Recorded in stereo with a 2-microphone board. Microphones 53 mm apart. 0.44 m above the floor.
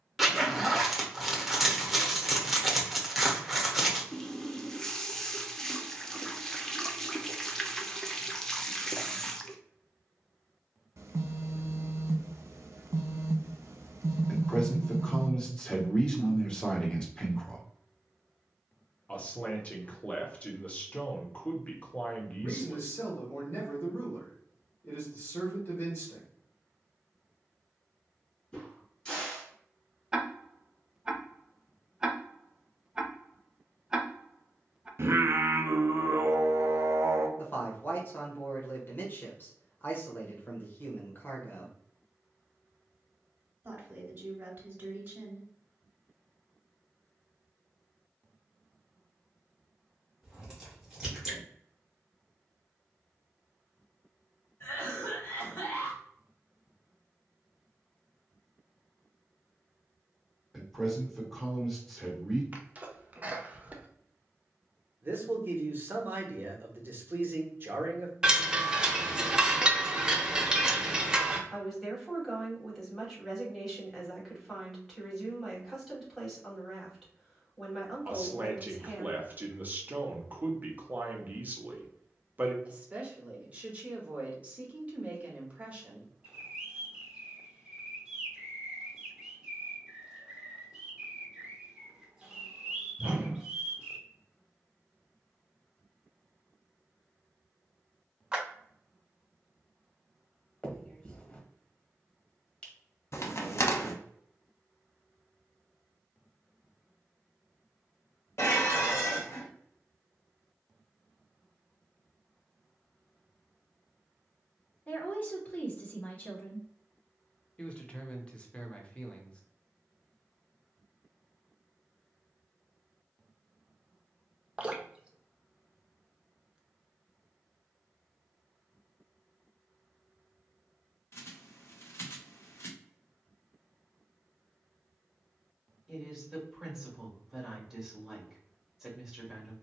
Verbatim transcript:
At present, the colonists had reason on their side against Pencroft. A slanting cleft in the stone could be climbed easily. Reason is seldom or never the ruler. It is the servant of instinct. The five whites on board lived amidships, isolated from the human cargo. Thoughtfully, the Jew rubbed his dirty chin. At present, the colonists had reached. This will give you some idea of the displeasing jarring of. I was therefore going with as much resignation as I could find to resume my accustomed place on the raft, when my uncle. A slanting cleft in the stone could be climbed easily, but it... especially should she avoid seeking to make an impression. They are always so pleased to see my children. He was determined to spare my feelings. It is the principle that I dislike, said Mister Vanderpool.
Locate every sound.
0.2 s a zipper: 5° right (ahead or behind), 0.9 m
4.1 s a running tap: 10° left (ahead or behind), 0.5 m
11.0 s a phone buzzing: 65° right (ahead or behind), 0.7 m
14.3 s a man speaking: 15° left (ahead or behind), 1.0 m
19.1 s a man speaking: 25° left (ahead or behind), 0.8 m
22.4 s a man speaking: 50° left (ahead or behind), 1.8 m
28.5 s a crack: 20° left (ahead or behind), 1.9 m
30.1 s ticking: 15° right (ahead or behind), 0.6 m
35.0 s singing: 50° right (ahead or behind), 0.6 m
37.4 s a man speaking: 40° left (ahead or behind), 1.1 m
43.6 s a woman speaking: 40° right (ahead or behind), 1.5 m
50.2 s a crack: 5° right (ahead or behind), 1.9 m
54.6 s a cough: 45° left (ahead or behind), 2 m
60.5 s a man speaking: centre (ahead or behind), 1.3 m
62.5 s a sneeze: 30° right (ahead or behind), 0.9 m
65.0 s a man speaking: 40° right (ahead or behind), 1.0 m
68.2 s a chime: 20° right (ahead or behind), 0.7 m
71.5 s a woman speaking: 5° left (ahead or behind), 2 m
78.0 s a man speaking: 35° right (ahead or behind), 0.9 m
82.7 s a woman speaking: 25° right (ahead or behind), 1.3 m
86.2 s a bird: 15° right (ahead or behind), 1.2 m
93.0 s a whoosh: 15° right (ahead or behind), 1.7 m
98.3 s a clap: 15° right (ahead or behind), 1.6 m
100.6 s a finger snap: 20° left (ahead or behind), 1.1 m
103.1 s a crack: 60° left (ahead or behind), 0.7 m
108.4 s dishes clattering: 55° left (ahead or behind), 1.0 m
114.9 s a woman speaking: 30° left (ahead or behind), 0.9 m
117.6 s a man speaking: 20° left (ahead or behind), 0.7 m
124.6 s dripping: 20° right (ahead or behind), 0.7 m
131.1 s a bird: 55° left (ahead or behind), 0.8 m
135.9 s a woman speaking: 5° right (ahead or behind), 1.8 m